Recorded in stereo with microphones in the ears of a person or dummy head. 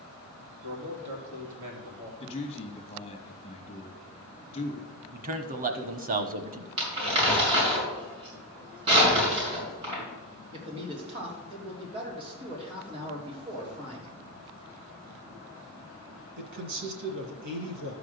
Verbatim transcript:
The duty divine of my door. Do. Return to the letter themselves over to you. If the meat is tough, it will be better to stew it half an hour before frying it. It consisted of eighty vills.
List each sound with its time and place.
0.6 s a man speaking: 60° right (ahead or behind), 3.5 m
2.2 s a man speaking: 25° left (ahead or behind), 1.7 m
5.1 s a man speaking: 45° right (ahead or behind), 1.0 m
6.8 s crumpling: 25° right (ahead or behind), 6.5 m
10.5 s a man speaking: 25° right (ahead or behind), 3.5 m
16.4 s a man speaking: 70° right (ahead or behind), 2.5 m